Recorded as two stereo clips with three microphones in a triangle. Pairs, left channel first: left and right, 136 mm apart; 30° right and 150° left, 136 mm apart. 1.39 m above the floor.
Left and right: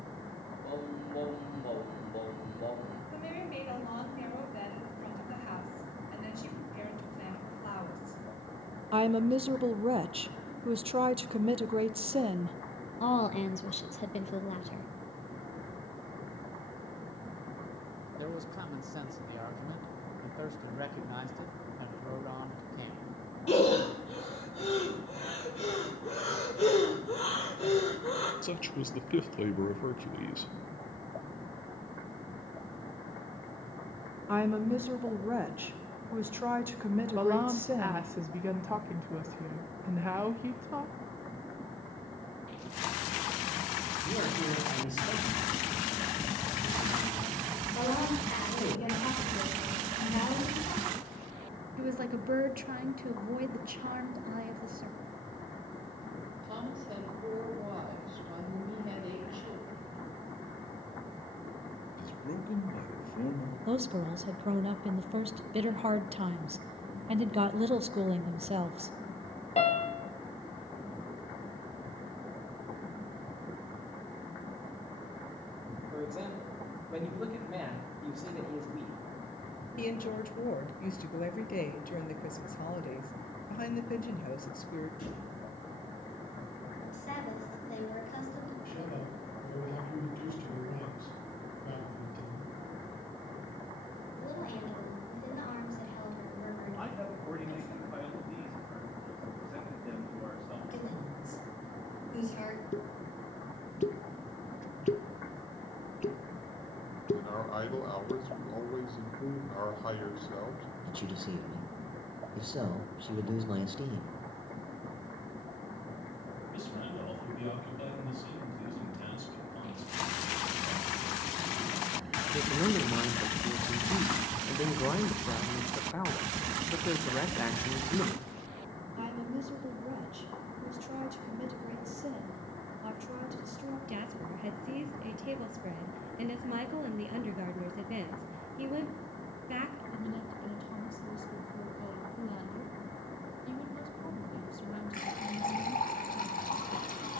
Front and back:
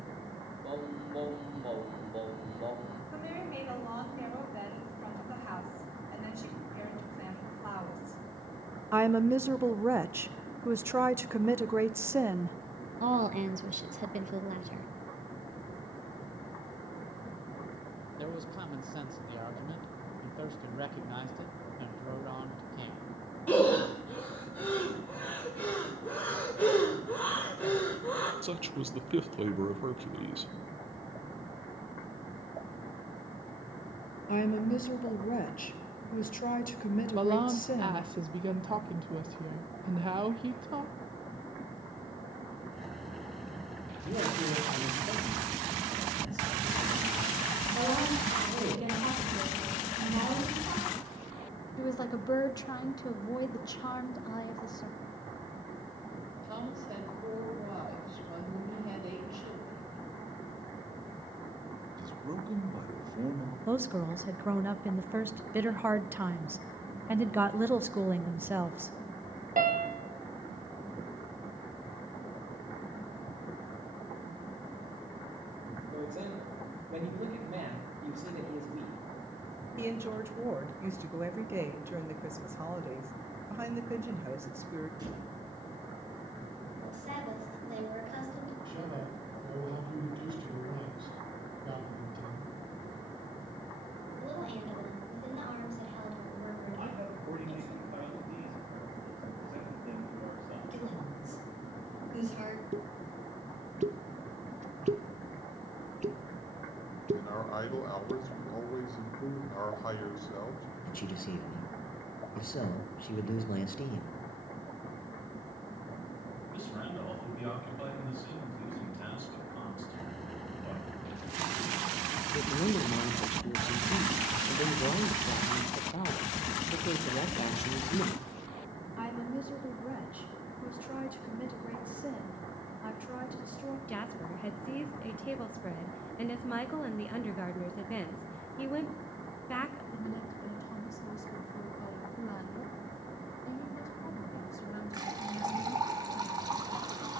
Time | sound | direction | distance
0.6 | singing | 100° left | 1.7 m
3.1 | a woman speaking | 80° left | 4.5 m
8.9 | a woman speaking | 135° right | 0.6 m
13.0 | a woman speaking | 125° left | 1.0 m
18.2 | a man speaking | 155° right | 1.0 m
23.5 | breathing | 45° left | 3 m
28.4 | a man speaking | 105° left | 0.8 m
34.3 | a woman speaking | 15° right | 1.2 m
37.1 | a woman speaking | 160° right | 0.7 m
44.0 | a man speaking | 120° left | 3.5 m
47.7 | a woman speaking | 110° left | 5.5 m
51.8 | a woman speaking | 95° right | 1.2 m
56.4 | a woman speaking | 145° right | 4 m
61.9 | a man speaking | 90° left | 1.7 m
63.7 | a woman speaking | 135° right | 0.9 m
69.6 | a piano | 130° left | 1.9 m
75.9 | a man speaking | 175° right | 3.5 m
79.8 | a woman speaking | 80° left | 1.4 m
85.0 | a thud | 90° left | 9 m
86.8 | a woman speaking | 120° left | 6.5 m
88.7 | a man speaking | 95° left | 7 m
94.2 | a woman speaking | 105° left | 6.5 m
96.8 | a man speaking | 175° left | 2.5 m
100.7 | a woman speaking | 120° left | 7.5 m
102.7 | a pop | 120° left | 0.8 m
107.1 | a man speaking | 35° left | 1.9 m
110.8 | a man speaking | 35° right | 1.9 m
116.5 | a man speaking | 75° left | 9 m
122.3 | a man speaking | 15° left | 1.4 m
129.0 | a woman speaking | 130° right | 2.5 m
133.9 | a woman speaking | 110° right | 0.8 m
139.9 | a woman speaking | 40° left | 2.5 m
144.9 | a running tap | 90° left | 1.5 m